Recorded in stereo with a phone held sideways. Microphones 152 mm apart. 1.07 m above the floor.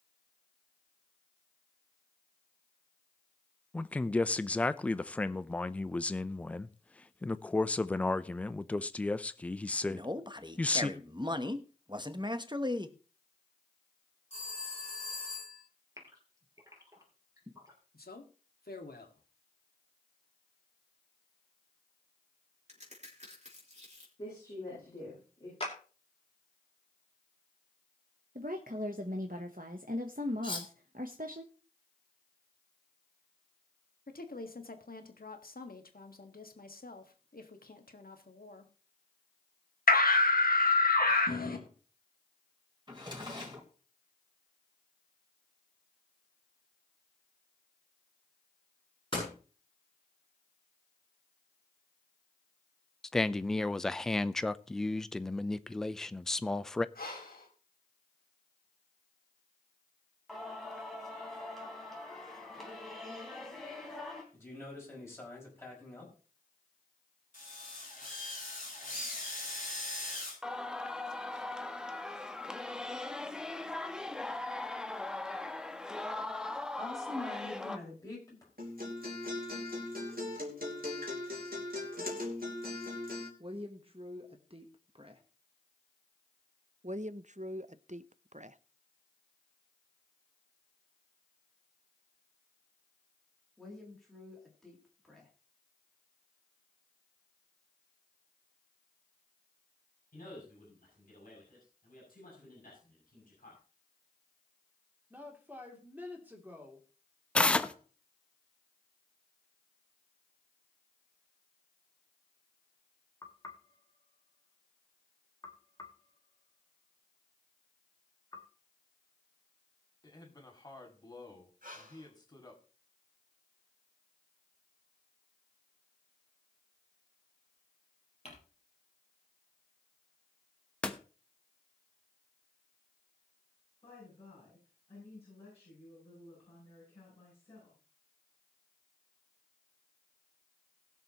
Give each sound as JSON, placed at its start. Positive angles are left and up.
{"t": 3.7, "sound": "a man speaking", "side_deg": 10, "distance_m": 0.5}
{"t": 9.9, "sound": "a man speaking", "side_deg": -30, "distance_m": 0.9}
{"t": 14.3, "sound": "a phone ringing", "side_deg": 45, "distance_m": 7.5}
{"t": 16.0, "sound": "a gasp", "side_deg": -20, "distance_m": 3.5}
{"t": 17.9, "sound": "a man speaking", "side_deg": 85, "distance_m": 1.9}
{"t": 22.7, "sound": "a crack", "side_deg": -50, "distance_m": 3.5}
{"t": 24.2, "sound": "a woman speaking", "side_deg": 35, "distance_m": 9.5}
{"t": 25.6, "sound": "a clap", "side_deg": 40, "distance_m": 2.5}
{"t": 28.4, "sound": "a woman speaking", "side_deg": -65, "distance_m": 1.0}
{"t": 30.4, "sound": "cutlery clinking", "side_deg": 30, "distance_m": 1.6}
{"t": 34.1, "sound": "a woman speaking", "side_deg": 70, "distance_m": 1.5}
{"t": 39.9, "sound": "a scream", "side_deg": 70, "distance_m": 1.7}
{"t": 42.9, "sound": "a drawer", "side_deg": -30, "distance_m": 3.0}
{"t": 49.1, "sound": "a door slam", "side_deg": 35, "distance_m": 7.5}
{"t": 53.0, "sound": "a man speaking", "side_deg": 5, "distance_m": 0.5}
{"t": 57.0, "sound": "breathing", "side_deg": 80, "distance_m": 3.5}
{"t": 60.3, "sound": "singing", "side_deg": 0, "distance_m": 3.5}
{"t": 64.3, "sound": "a man speaking", "side_deg": 15, "distance_m": 5.5}
{"t": 67.3, "sound": "a drill", "side_deg": 55, "distance_m": 8.5}
{"t": 70.4, "sound": "singing", "side_deg": -5, "distance_m": 0.8}
{"t": 76.8, "sound": "a woman speaking", "side_deg": 20, "distance_m": 5.5}
{"t": 78.6, "sound": "a guitar", "side_deg": -75, "distance_m": 3.0}
{"t": 83.4, "sound": "a woman speaking", "side_deg": -40, "distance_m": 1.1}
{"t": 86.8, "sound": "a woman speaking", "side_deg": -50, "distance_m": 0.5}
{"t": 93.6, "sound": "a woman speaking", "side_deg": 0, "distance_m": 3.0}
{"t": 100.1, "sound": "a man speaking", "side_deg": 70, "distance_m": 6.5}
{"t": 105.1, "sound": "a woman speaking", "side_deg": -10, "distance_m": 2.5}
{"t": 107.3, "sound": "tearing paper", "side_deg": 5, "distance_m": 0.6}
{"t": 113.2, "sound": "knocking", "side_deg": 25, "distance_m": 2.0}
{"t": 120.0, "sound": "a man speaking", "side_deg": 25, "distance_m": 2.5}
{"t": 121.6, "sound": "breathing", "side_deg": -65, "distance_m": 3.5}
{"t": 128.2, "sound": "crumpling", "side_deg": 45, "distance_m": 5.0}
{"t": 130.8, "sound": "a door slam", "side_deg": 5, "distance_m": 0.9}
{"t": 133.8, "sound": "a woman speaking", "side_deg": 40, "distance_m": 9.5}